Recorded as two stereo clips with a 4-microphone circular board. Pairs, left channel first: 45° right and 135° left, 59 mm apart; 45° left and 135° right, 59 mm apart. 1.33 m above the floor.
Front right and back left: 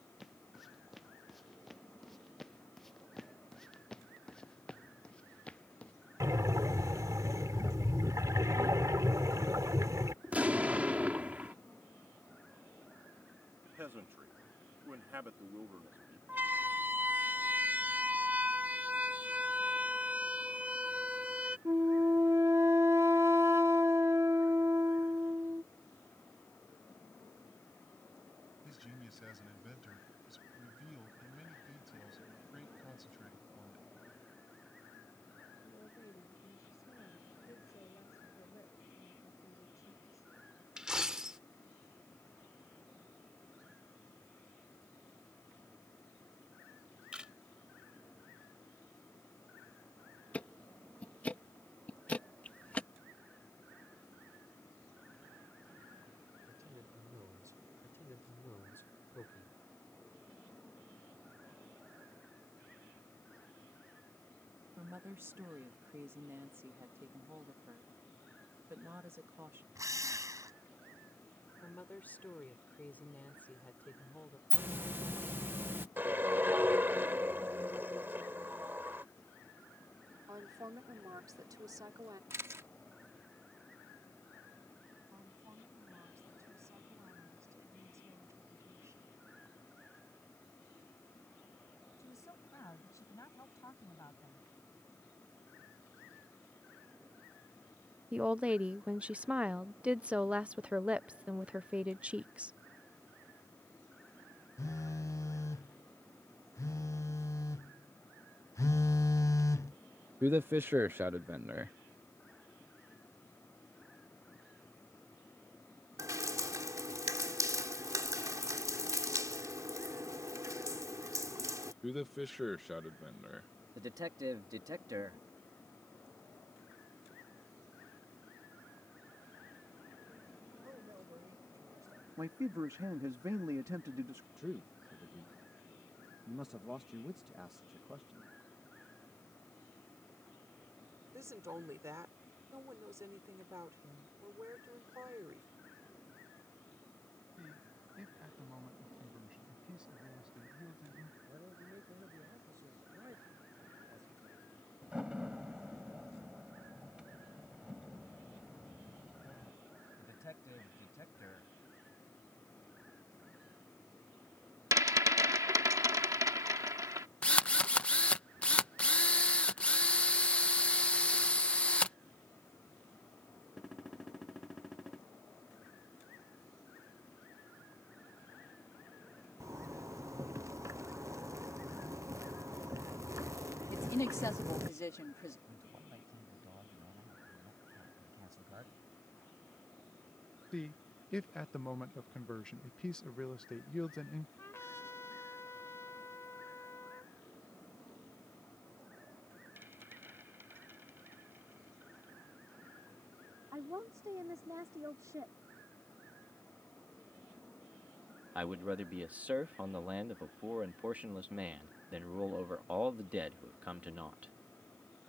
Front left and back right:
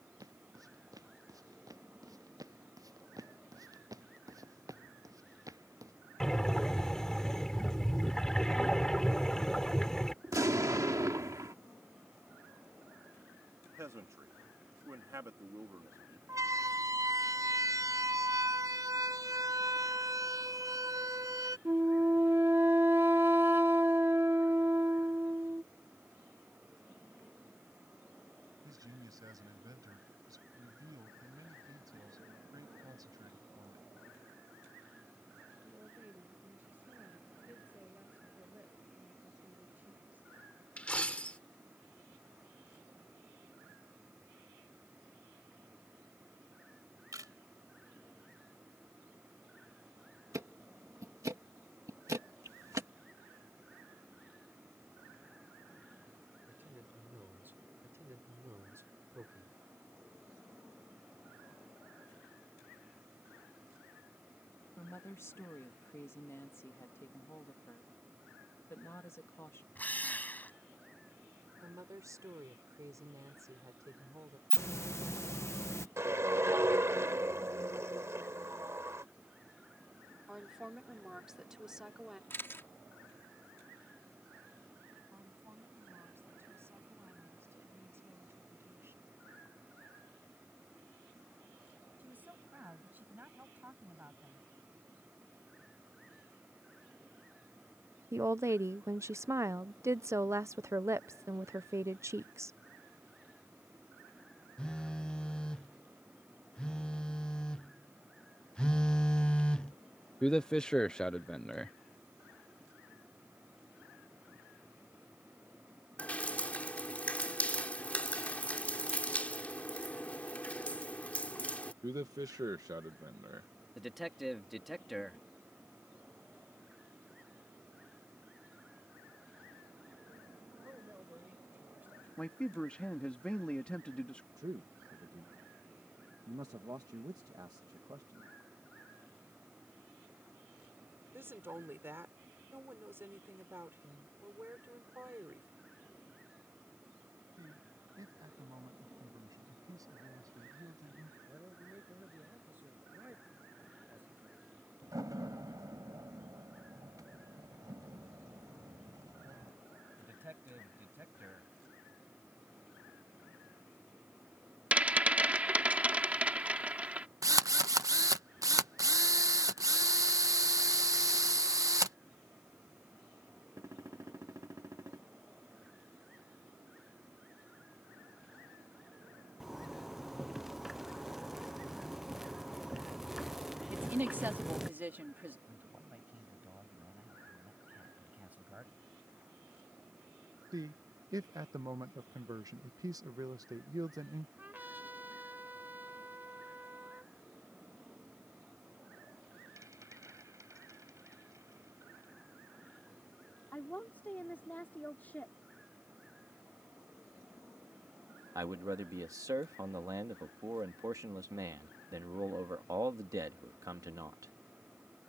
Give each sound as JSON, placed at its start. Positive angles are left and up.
{"t": 0.2, "sound": "footsteps", "azimuth_deg": -140}
{"t": 6.2, "sound": "breathing", "azimuth_deg": 125}
{"t": 10.2, "sound": "an explosion", "azimuth_deg": -160}
{"t": 13.7, "sound": "a man speaking", "azimuth_deg": -175}
{"t": 16.3, "sound": "a siren", "azimuth_deg": -165}
{"t": 21.6, "sound": "a flute", "azimuth_deg": 175}
{"t": 28.6, "sound": "a man speaking", "azimuth_deg": -135}
{"t": 35.6, "sound": "a woman speaking", "azimuth_deg": -75}
{"t": 40.8, "sound": "a dropped coin", "azimuth_deg": 75}
{"t": 47.1, "sound": "a camera shutter", "azimuth_deg": -150}
{"t": 50.3, "sound": "ticking", "azimuth_deg": -110}
{"t": 56.5, "sound": "a man speaking", "azimuth_deg": 170}
{"t": 57.8, "sound": "a man speaking", "azimuth_deg": -95}
{"t": 64.8, "sound": "a woman speaking", "azimuth_deg": 90}
{"t": 69.8, "sound": "a drill", "azimuth_deg": 105}
{"t": 71.6, "sound": "a woman speaking", "azimuth_deg": -105}
{"t": 74.5, "sound": "a hiss", "azimuth_deg": 85}
{"t": 76.0, "sound": "a whoosh", "azimuth_deg": -170}
{"t": 80.3, "sound": "a woman speaking", "azimuth_deg": 145}
{"t": 82.3, "sound": "a camera shutter", "azimuth_deg": 95}
{"t": 85.1, "sound": "a woman speaking", "azimuth_deg": 175}
{"t": 92.0, "sound": "a woman speaking", "azimuth_deg": -75}
{"t": 98.1, "sound": "a woman speaking", "azimuth_deg": -160}
{"t": 104.6, "sound": "a phone buzzing", "azimuth_deg": -30}
{"t": 110.2, "sound": "a man speaking", "azimuth_deg": 115}
{"t": 116.0, "sound": "dripping", "azimuth_deg": 110}
{"t": 121.8, "sound": "a man speaking", "azimuth_deg": -135}
{"t": 123.8, "sound": "a man speaking", "azimuth_deg": 135}
{"t": 130.6, "sound": "a man speaking", "azimuth_deg": 165}
{"t": 132.2, "sound": "a man speaking", "azimuth_deg": 115}
{"t": 134.4, "sound": "a man speaking", "azimuth_deg": -140}
{"t": 141.1, "sound": "a woman speaking", "azimuth_deg": 175}
{"t": 147.4, "sound": "a man speaking", "azimuth_deg": -150}
{"t": 151.3, "sound": "a man speaking", "azimuth_deg": 165}
{"t": 154.8, "sound": "a door slam", "azimuth_deg": -150}
{"t": 160.0, "sound": "a man speaking", "azimuth_deg": -80}
{"t": 164.7, "sound": "a rattle", "azimuth_deg": 160}
{"t": 167.2, "sound": "a drill", "azimuth_deg": -115}
{"t": 173.6, "sound": "a gunshot", "azimuth_deg": -135}
{"t": 179.4, "sound": "a zipper", "azimuth_deg": 140}
{"t": 183.7, "sound": "a woman speaking", "azimuth_deg": -80}
{"t": 185.5, "sound": "a man speaking", "azimuth_deg": 160}
{"t": 190.5, "sound": "a man speaking", "azimuth_deg": -120}
{"t": 194.4, "sound": "a trumpet", "azimuth_deg": -80}
{"t": 199.6, "sound": "a rattle", "azimuth_deg": -170}
{"t": 203.5, "sound": "a woman speaking", "azimuth_deg": 105}
{"t": 208.3, "sound": "a man speaking", "azimuth_deg": -160}